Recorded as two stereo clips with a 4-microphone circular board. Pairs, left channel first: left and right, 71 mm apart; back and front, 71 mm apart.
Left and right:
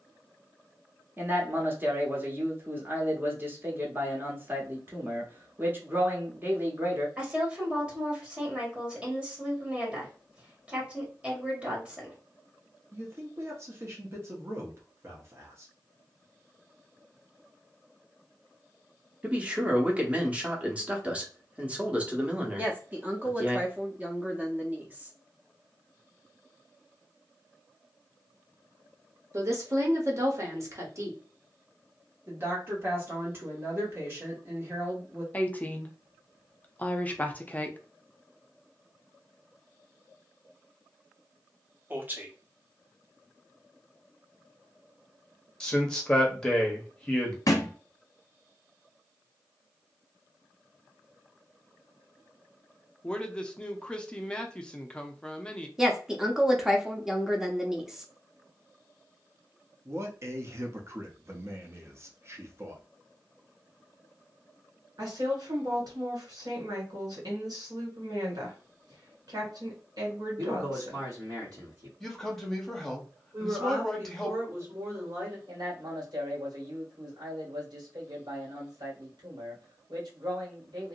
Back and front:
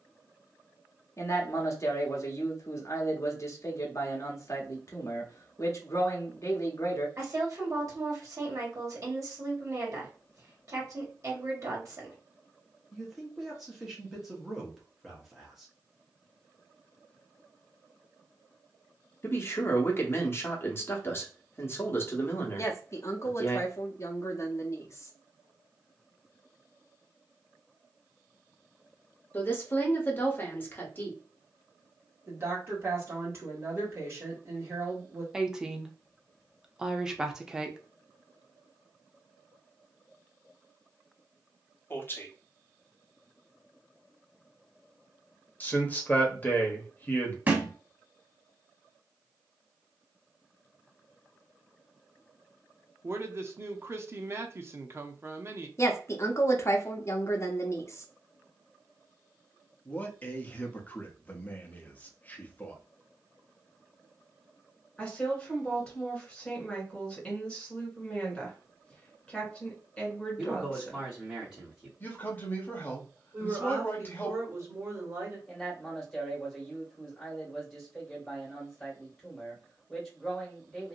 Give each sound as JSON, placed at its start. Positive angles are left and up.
{"t": 1.2, "sound": "a man speaking", "azimuth_deg": -145, "distance_m": 0.9}
{"t": 7.2, "sound": "a woman speaking", "azimuth_deg": -20, "distance_m": 1.7}
{"t": 12.9, "sound": "a man speaking", "azimuth_deg": -85, "distance_m": 1.1}
{"t": 19.2, "sound": "a man speaking", "azimuth_deg": -150, "distance_m": 1.0}
{"t": 22.6, "sound": "a woman speaking", "azimuth_deg": -150, "distance_m": 0.8}
{"t": 29.3, "sound": "a woman speaking", "azimuth_deg": -125, "distance_m": 1.2}
{"t": 32.3, "sound": "a woman speaking", "azimuth_deg": -45, "distance_m": 1.8}
{"t": 35.3, "sound": "a woman speaking", "azimuth_deg": 70, "distance_m": 0.6}
{"t": 41.9, "sound": "a man speaking", "azimuth_deg": -140, "distance_m": 1.0}
{"t": 45.6, "sound": "a man speaking", "azimuth_deg": 155, "distance_m": 0.9}
{"t": 47.5, "sound": "a thud", "azimuth_deg": 60, "distance_m": 0.9}
{"t": 53.0, "sound": "a man speaking", "azimuth_deg": 20, "distance_m": 0.6}
{"t": 55.8, "sound": "a woman speaking", "azimuth_deg": -170, "distance_m": 0.7}
{"t": 59.9, "sound": "a man speaking", "azimuth_deg": -120, "distance_m": 0.8}
{"t": 65.0, "sound": "a woman speaking", "azimuth_deg": -105, "distance_m": 2.0}
{"t": 70.4, "sound": "a man speaking", "azimuth_deg": -85, "distance_m": 1.9}
{"t": 72.0, "sound": "a man speaking", "azimuth_deg": 170, "distance_m": 1.0}
{"t": 73.3, "sound": "a woman speaking", "azimuth_deg": -50, "distance_m": 1.9}
{"t": 75.5, "sound": "a man speaking", "azimuth_deg": -95, "distance_m": 1.9}